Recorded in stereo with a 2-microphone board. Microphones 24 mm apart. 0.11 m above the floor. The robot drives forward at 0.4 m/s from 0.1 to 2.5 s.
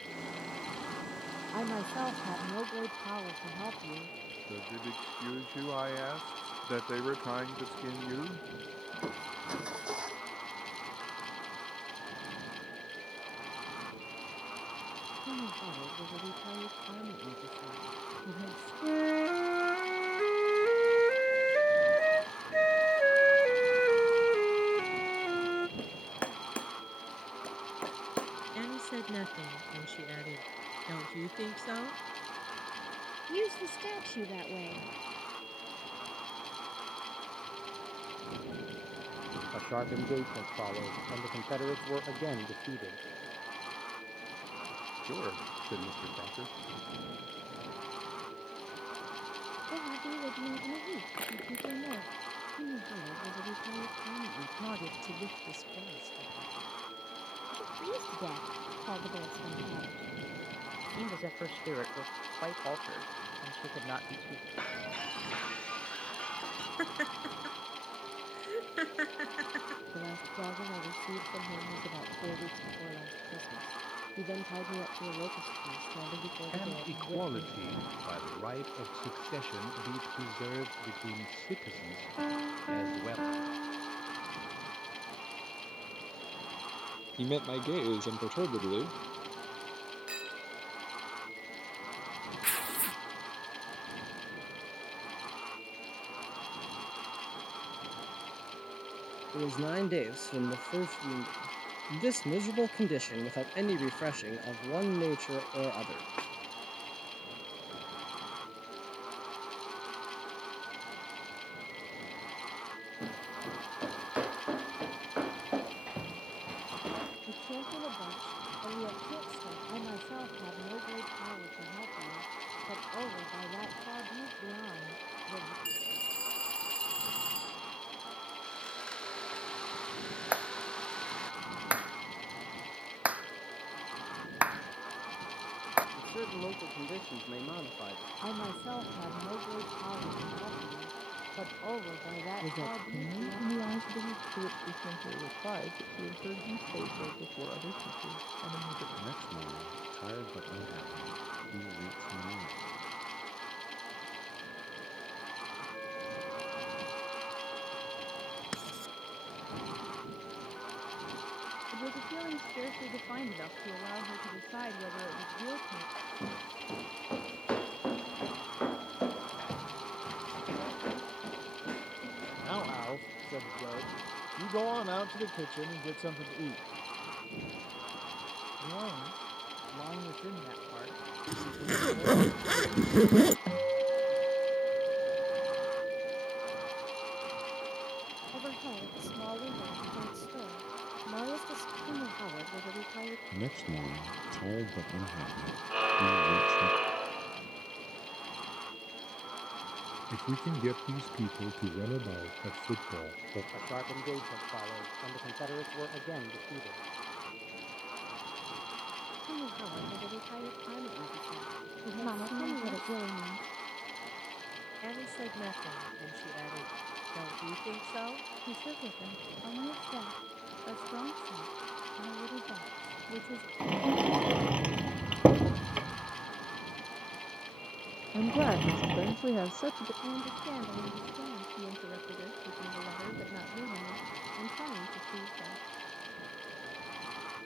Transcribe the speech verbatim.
I myself have no great power to help you. Does it excuse you, I asked, that they were trying to skin you? Colonel Buddles was a retired army officer who has... Annie said nothing, and she added, "Don't you think so?" Use the statue that way. A sharp engagement followed, and the Confederates were again defeated. Sure, said Mister Crocker. They'll be with me in a week, and people know. Colonel Howard was a retired army and nodded to lift the spoils for her. Pleased to death, called the voice from the carriage. It seemed as if her spirit was quite altered, and she could not be treated. The last flogging I received from him was about four weeks before last Christmas. He then tied me up to a locust tree standing before the door. And equality by the right of succession be preserved between citizens as well. He met my gaze imperturbably. It was nine days from the first union. This miserable condition without any refreshing of one nature or other. To champion a bunch, only a kickstart, I myself have no great power to help you, but over by that far view beyond, the certain local conditions may modify them. I myself have no great power to help you, but over by that far view beyond. The eyes of the recruit simply replied that she had heard him say so before other teachers, and immediately next morning, tired but unhappy, he reached the moon. It was a feeling scarcely defined enough to allow her to decide whether it was real pain. Now, Alf, said the judge, you go on out to the kitchen and get something to eat. Alone, lying within that part. Overhead, a small window in the front store. Marius Colonel Howard was a retired... Next morning, tired but unhappy, he reached... If we can get these people to run about at football... A sharp engagement followed, and the Confederates were again defeated. Colonel Howard was a retired army officer who had Mama, tell me what it really means. Annie said nothing, and she added, "Don't you think so?" He shook with them, only a step. A strong scent, and a little box, which is... I'm glad, Mister Burns, we have such a... I understand, I understand, he interrupted her, taking the letter, but not reading it, and trying to please her.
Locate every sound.
1.5 s a woman speaking: 70° right (ahead or behind)
4.5 s a man speaking: 20° right (ahead or behind)
8.9 s crushing: 45° right (ahead or behind)
15.2 s a woman speaking: 35° right (ahead or behind)
18.8 s a flute: 25° left (ahead or behind)
25.8 s hammering: 70° left (ahead or behind)
28.6 s a woman speaking: 20° left (ahead or behind)
33.3 s a woman speaking: 50° left (ahead or behind)
39.5 s a man speaking: 75° right (ahead or behind)
45.1 s a man speaking: 35° right (ahead or behind)
49.7 s a woman speaking: 35° right (ahead or behind)
51.1 s crushing: 65° left (ahead or behind)
52.5 s a woman speaking: 30° right (ahead or behind)
54.6 s a woman speaking: centre (ahead or behind)
57.5 s a woman speaking: 50° right (ahead or behind)
60.8 s a man speaking: 35° right (ahead or behind)
64.6 s breaking glass: 50° left (ahead or behind)
66.8 s laughter: 15° left (ahead or behind)
69.9 s a woman speaking: 55° left (ahead or behind)
76.5 s a man speaking: 40° left (ahead or behind)
82.2 s a piano: 20° right (ahead or behind)
87.2 s a man speaking: 25° left (ahead or behind)
90.1 s a clink: 50° right (ahead or behind)
92.4 s tearing paper: centre (ahead or behind)
99.3 s a man speaking: 25° left (ahead or behind)
106.2 s a snare drum: 55° left (ahead or behind)
113.0 s footsteps: 65° right (ahead or behind); by 117.2 s 40° right (ahead or behind)
117.3 s a woman speaking: 25° left (ahead or behind)
119.7 s a woman speaking: 5° right (ahead or behind)
125.7 s a phone ringing: 45° left (ahead or behind)
128.4 s sawing: 40° left (ahead or behind)
130.3 s a clap: 75° right (ahead or behind)
136.0 s a man speaking: 75° left (ahead or behind)
138.2 s a woman speaking: 70° left (ahead or behind)
142.4 s a woman speaking: 65° left (ahead or behind)
144.3 s a woman speaking: 65° left (ahead or behind)
149.0 s a man speaking: 65° left (ahead or behind)
155.7 s a flute: 75° left (ahead or behind)
158.5 s writing: 25° left (ahead or behind)
161.7 s a woman speaking: 60° left (ahead or behind)
165.9 s footsteps: 45° left (ahead or behind)
172.4 s a man speaking: 45° left (ahead or behind)
178.6 s a man speaking: 75° left (ahead or behind)
181.3 s a zipper: 20° left (ahead or behind)
183.5 s a guitar: 65° left (ahead or behind)
188.3 s a woman speaking: 5° left (ahead or behind)
191.8 s a woman speaking: 80° left
193.3 s a man speaking: 20° right (ahead or behind)
195.7 s a car horn: 35° right (ahead or behind)
200.1 s a man speaking: 10° left (ahead or behind)
203.5 s a man speaking: 75° left (ahead or behind)
209.2 s a woman speaking: 60° right (ahead or behind)
212.0 s a woman speaking: 55° left (ahead or behind)
214.8 s a woman speaking: 15° right (ahead or behind)
218.5 s a woman speaking: 35° left (ahead or behind)
223.6 s a sliding door: 60° right (ahead or behind)
228.1 s a woman speaking: 25° left (ahead or behind)
230.0 s a woman speaking: 80° right